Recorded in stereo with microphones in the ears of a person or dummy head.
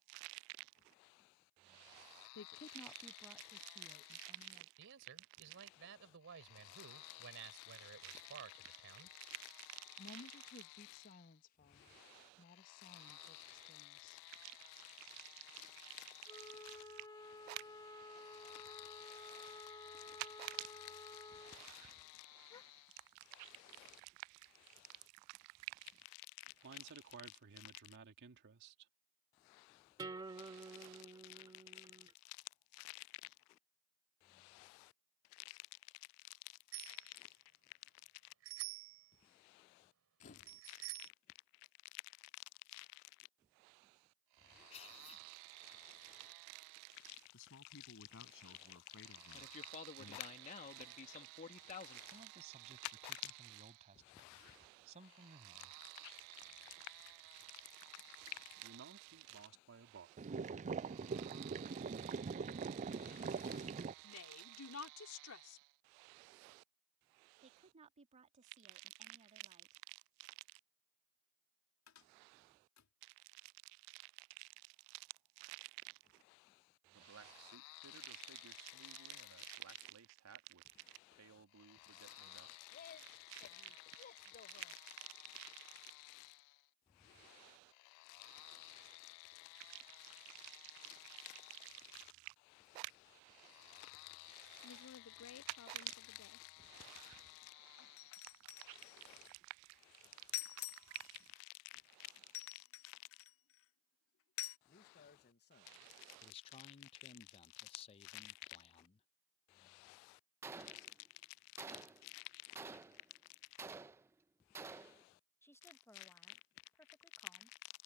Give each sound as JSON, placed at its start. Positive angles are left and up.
{"t": 2.4, "sound": "a woman speaking", "side_deg": 60}
{"t": 4.8, "sound": "a man speaking", "side_deg": -70}
{"t": 10.0, "sound": "a woman speaking", "side_deg": 45}
{"t": 16.3, "sound": "a flute", "side_deg": 20}
{"t": 22.5, "sound": "a gasp", "side_deg": 20}
{"t": 26.6, "sound": "a man speaking", "side_deg": -60}
{"t": 30.0, "sound": "a guitar", "side_deg": -20}
{"t": 36.7, "sound": "a bicycle bell", "side_deg": -80}
{"t": 40.2, "sound": "a camera shutter", "side_deg": 30}
{"t": 44.7, "sound": "tearing paper", "side_deg": 35}
{"t": 47.3, "sound": "a man speaking", "side_deg": 65}
{"t": 49.3, "sound": "a man speaking", "side_deg": 40}
{"t": 52.1, "sound": "a man speaking", "side_deg": -35}
{"t": 58.6, "sound": "a man speaking", "side_deg": -65}
{"t": 60.2, "sound": "boiling", "side_deg": -35}
{"t": 64.0, "sound": "a woman speaking", "side_deg": 80}
{"t": 67.4, "sound": "a woman speaking", "side_deg": -35}
{"t": 71.9, "sound": "a cupboard door", "side_deg": 85}
{"t": 77.0, "sound": "a man speaking", "side_deg": -85}
{"t": 82.7, "sound": "a woman speaking", "side_deg": 45}
{"t": 94.6, "sound": "a woman speaking", "side_deg": 70}
{"t": 97.8, "sound": "a doorbell", "side_deg": 65}
{"t": 104.7, "sound": "a man speaking", "side_deg": 45}
{"t": 106.2, "sound": "a man speaking", "side_deg": 35}
{"t": 110.4, "sound": "a gunshot", "side_deg": -10}
{"t": 115.4, "sound": "a woman speaking", "side_deg": 10}